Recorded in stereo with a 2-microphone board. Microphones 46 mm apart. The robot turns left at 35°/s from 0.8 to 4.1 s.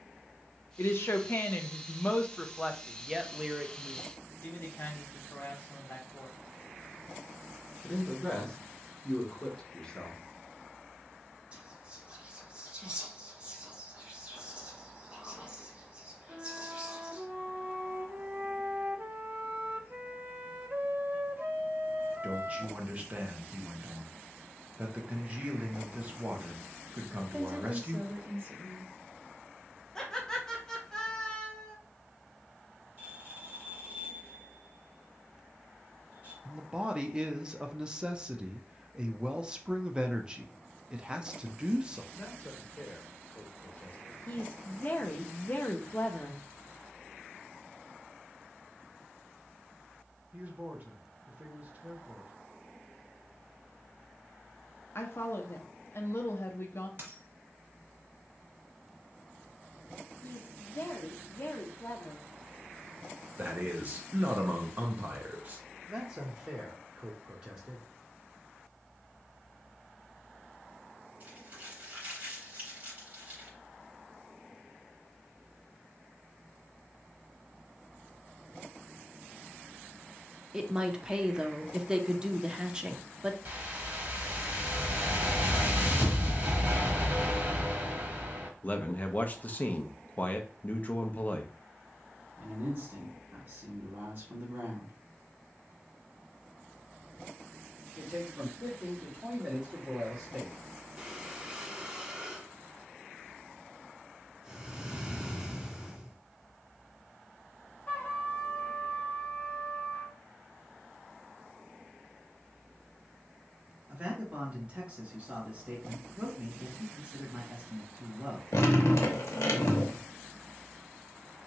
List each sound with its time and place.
0.8 s a woman speaking: 75° left, 0.6 m; by 4.0 s 35° right, 0.6 m
4.4 s a man speaking: 50° left (ahead or behind), 0.9 m
7.8 s a man speaking: 20° left (ahead or behind), 1.3 m
11.5 s whispering: 25° right (ahead or behind), 1.6 m
16.3 s a flute: 45° right (ahead or behind), 0.6 m
22.2 s a man speaking: 30° right (ahead or behind), 1.0 m
27.3 s a woman speaking: 50° right (ahead or behind), 1.2 m
29.9 s laughter: 15° left (ahead or behind), 1.2 m
33.0 s a bell: 35° right (ahead or behind), 2.0 m
36.5 s a man speaking: 20° right (ahead or behind), 0.5 m
42.1 s a man speaking: 35° left (ahead or behind), 1.2 m
44.3 s a woman speaking: 35° left (ahead or behind), 0.6 m
50.3 s a man speaking: 35° right (ahead or behind), 1.0 m
55.0 s a woman speaking: 55° left (ahead or behind), 0.7 m
57.0 s a dropped coin: 55° right (ahead or behind), 1.7 m
60.2 s a woman speaking: 50° left (ahead or behind), 0.8 m
63.4 s a man speaking: 35° right (ahead or behind), 0.7 m
65.9 s a man speaking: 30° right (ahead or behind), 0.7 m
71.2 s crumpling: 35° right (ahead or behind), 2 m
80.5 s a woman speaking: 20° right (ahead or behind), 0.6 m
83.5 s a whoosh: 40° right (ahead or behind), 1.0 m
88.6 s a man speaking: 35° left (ahead or behind), 0.6 m
92.4 s a man speaking: 50° right (ahead or behind), 1.5 m
98.0 s a man speaking: 10° right (ahead or behind), 2 m
101.0 s breathing: 15° right (ahead or behind), 0.7 m
107.9 s a trumpet: 40° left (ahead or behind), 1.2 m
113.9 s a man speaking: 25° right (ahead or behind), 1.7 m
118.5 s dripping: 90° left, 0.9 m